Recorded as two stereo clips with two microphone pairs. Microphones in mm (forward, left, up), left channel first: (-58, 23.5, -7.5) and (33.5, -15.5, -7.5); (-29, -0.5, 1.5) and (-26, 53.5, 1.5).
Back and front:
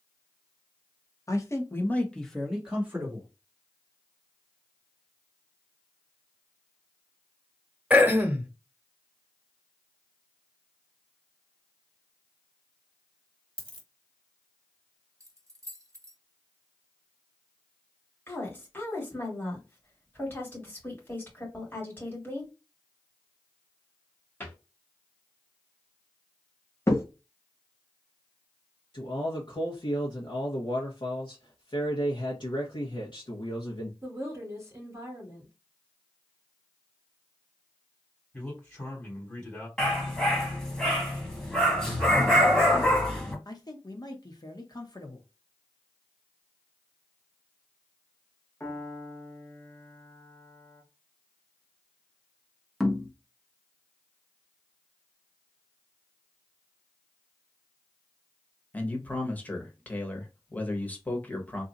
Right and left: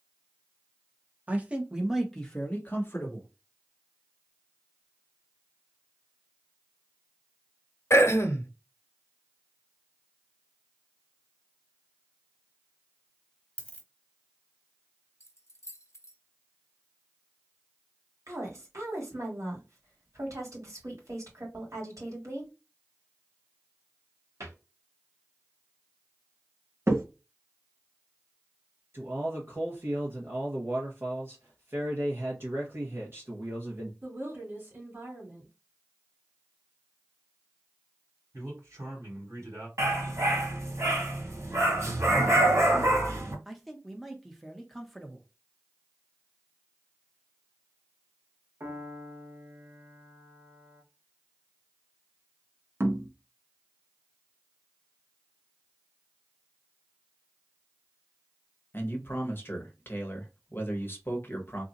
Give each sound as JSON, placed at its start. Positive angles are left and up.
{"t": 1.3, "sound": "a man speaking", "azimuth_deg": 125, "distance_m": 1.0}
{"t": 7.9, "sound": "throat clearing", "azimuth_deg": -95, "distance_m": 0.9}
{"t": 13.6, "sound": "a dropped coin", "azimuth_deg": -35, "distance_m": 1.0}
{"t": 15.2, "sound": "keys jangling", "azimuth_deg": -80, "distance_m": 0.6}
{"t": 18.3, "sound": "a woman speaking", "azimuth_deg": 90, "distance_m": 2.5}
{"t": 24.4, "sound": "a cupboard door", "azimuth_deg": 90, "distance_m": 1.8}
{"t": 26.9, "sound": "a crack", "azimuth_deg": 100, "distance_m": 1.2}
{"t": 28.9, "sound": "a man speaking", "azimuth_deg": 125, "distance_m": 1.0}
{"t": 34.0, "sound": "a woman speaking", "azimuth_deg": 40, "distance_m": 2.5}
{"t": 38.3, "sound": "a man speaking", "azimuth_deg": 80, "distance_m": 3.0}
{"t": 39.8, "sound": "a dog barking", "azimuth_deg": 75, "distance_m": 1.7}
{"t": 43.5, "sound": "a man speaking", "azimuth_deg": 175, "distance_m": 0.9}
{"t": 48.6, "sound": "a piano", "azimuth_deg": 90, "distance_m": 1.3}
{"t": 52.8, "sound": "knocking", "azimuth_deg": 65, "distance_m": 0.8}
{"t": 58.7, "sound": "a man speaking", "azimuth_deg": -135, "distance_m": 0.9}